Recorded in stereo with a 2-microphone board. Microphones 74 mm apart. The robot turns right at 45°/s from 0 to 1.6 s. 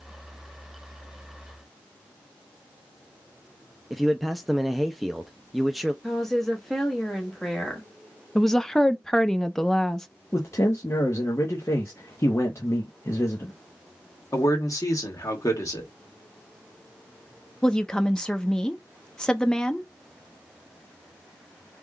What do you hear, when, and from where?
3.9 s a man speaking: 5° right (ahead or behind), 0.5 m
6.0 s a woman speaking: 5° left (ahead or behind), 1.5 m
8.3 s a woman speaking: 5° left (ahead or behind), 0.5 m
10.3 s a man speaking: 40° left (ahead or behind), 0.9 m
14.3 s a man speaking: 50° left (ahead or behind), 1.8 m
17.6 s a woman speaking: 10° left (ahead or behind), 0.6 m